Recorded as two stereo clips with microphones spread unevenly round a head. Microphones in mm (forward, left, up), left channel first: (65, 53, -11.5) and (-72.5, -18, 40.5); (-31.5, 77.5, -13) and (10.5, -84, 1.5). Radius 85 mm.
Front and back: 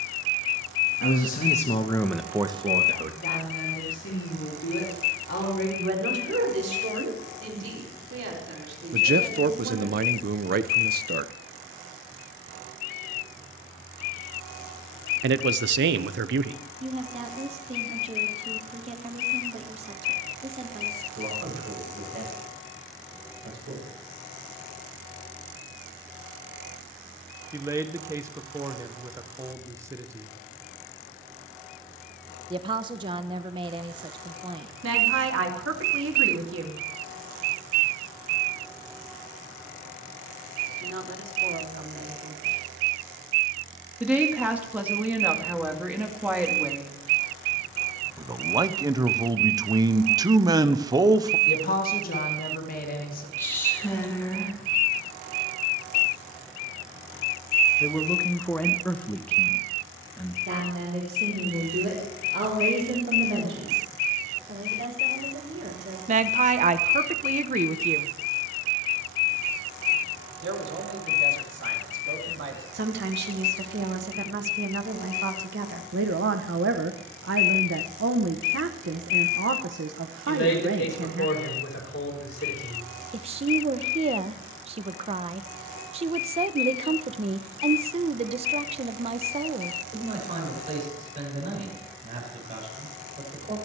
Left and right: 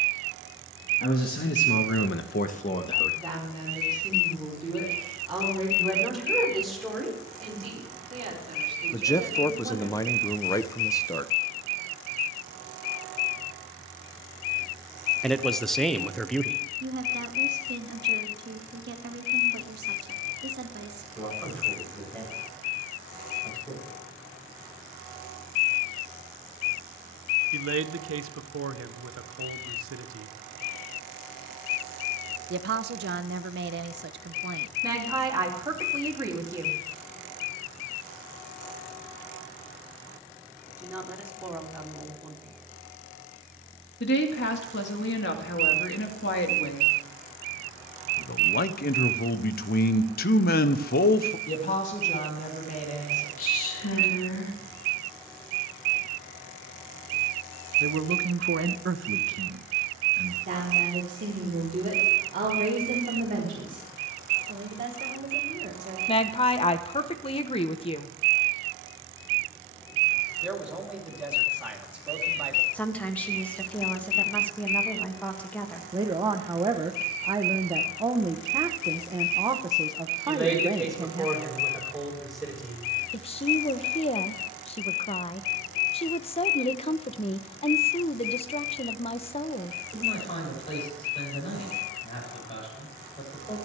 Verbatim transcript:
I was assigned a small room on the fourth floor of the hotel. That makes me will do it. I'll already read it on her this story. Indeed, he has no But Jeff Thorpe was in the mining boom right from the start. And it was the same with her beauty. You have doubtless been adjured to forget everything but your subject. This advice. To a hundredfold your best. That's good. He laid the case before him with a cold lucidity. The Apostle John never made any such complaint. Magpie, I perfectly agree with you. Do not let us quarrel, Commander. The day passed pleasantly enough, however, in a quiet way. The like interval between two men full... The Apostle John never made any such... They were looking for an earthly king. And that man of singing will do it. I'll raise them from the benches. So maybe that's the end of the year. So Magpie, I perfectly agree with you. There was only the desert silence, broken by the... Sometimes she used to feel as if it must be another life altogether. Later on, however, I learned that only captains and officers of higher rank can have... with a cold lucidity. If she were here, she would cry. She would certainly comfort me and soothe the distraction of my soul. Couldn't I find a place to spend the night? Perhaps Lukashka. But the corporal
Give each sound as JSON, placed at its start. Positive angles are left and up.
{"t": 1.0, "sound": "a man speaking", "azimuth_deg": 60, "distance_m": 1.7}
{"t": 3.2, "sound": "a woman speaking", "azimuth_deg": 10, "distance_m": 4.0}
{"t": 5.8, "sound": "a woman speaking", "azimuth_deg": -165, "distance_m": 4.5}
{"t": 7.4, "sound": "a woman speaking", "azimuth_deg": -130, "distance_m": 5.0}
{"t": 8.9, "sound": "a man speaking", "azimuth_deg": 175, "distance_m": 0.7}
{"t": 15.2, "sound": "a man speaking", "azimuth_deg": -170, "distance_m": 0.7}
{"t": 16.8, "sound": "a woman speaking", "azimuth_deg": -100, "distance_m": 1.9}
{"t": 21.1, "sound": "a man speaking", "azimuth_deg": -175, "distance_m": 8.0}
{"t": 27.5, "sound": "a man speaking", "azimuth_deg": -75, "distance_m": 1.0}
{"t": 32.5, "sound": "a woman speaking", "azimuth_deg": -95, "distance_m": 0.8}
{"t": 34.8, "sound": "a woman speaking", "azimuth_deg": -145, "distance_m": 2.5}
{"t": 40.7, "sound": "a woman speaking", "azimuth_deg": -155, "distance_m": 3.0}
{"t": 44.0, "sound": "a woman speaking", "azimuth_deg": 130, "distance_m": 1.9}
{"t": 48.2, "sound": "a man speaking", "azimuth_deg": 135, "distance_m": 0.8}
{"t": 51.5, "sound": "a woman speaking", "azimuth_deg": 55, "distance_m": 3.0}
{"t": 53.4, "sound": "a woman speaking", "azimuth_deg": 105, "distance_m": 2.5}
{"t": 57.8, "sound": "a man speaking", "azimuth_deg": -60, "distance_m": 1.1}
{"t": 60.5, "sound": "a woman speaking", "azimuth_deg": -120, "distance_m": 3.5}
{"t": 64.5, "sound": "a woman speaking", "azimuth_deg": -130, "distance_m": 4.0}
{"t": 66.1, "sound": "a woman speaking", "azimuth_deg": 165, "distance_m": 1.0}
{"t": 70.4, "sound": "a man speaking", "azimuth_deg": -155, "distance_m": 3.0}
{"t": 72.7, "sound": "a woman speaking", "azimuth_deg": -175, "distance_m": 2.0}
{"t": 75.9, "sound": "a woman speaking", "azimuth_deg": -145, "distance_m": 1.0}
{"t": 80.3, "sound": "a man speaking", "azimuth_deg": 15, "distance_m": 5.5}
{"t": 83.1, "sound": "a woman speaking", "azimuth_deg": 165, "distance_m": 0.8}
{"t": 89.9, "sound": "a man speaking", "azimuth_deg": 165, "distance_m": 7.5}